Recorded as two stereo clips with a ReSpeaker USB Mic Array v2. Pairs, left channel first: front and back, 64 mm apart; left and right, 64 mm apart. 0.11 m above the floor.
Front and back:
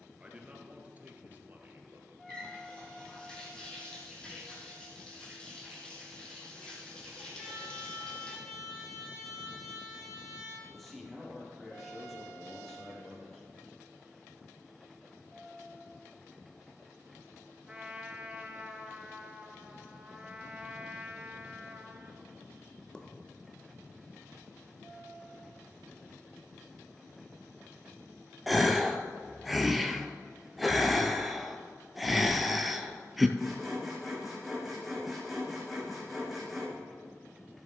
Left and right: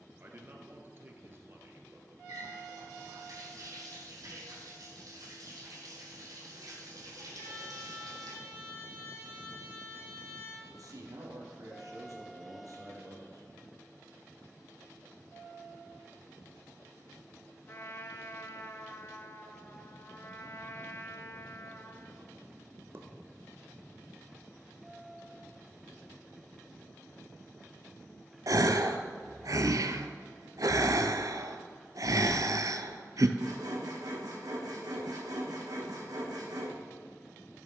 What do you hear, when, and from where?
0.2 s a man speaking: 115° right, 1.3 m; by 2.2 s 130° right, 2 m
2.3 s a running tap: 75° right, 3 m
7.4 s a trumpet: 90° left, 3.5 m
10.7 s a man speaking: 85° right, 2.5 m
17.7 s a trumpet: 115° left, 0.8 m
22.9 s a pop: 70° right, 0.9 m
28.5 s a gasp: 90° right, 0.6 m
33.4 s sawing: 90° right, 3 m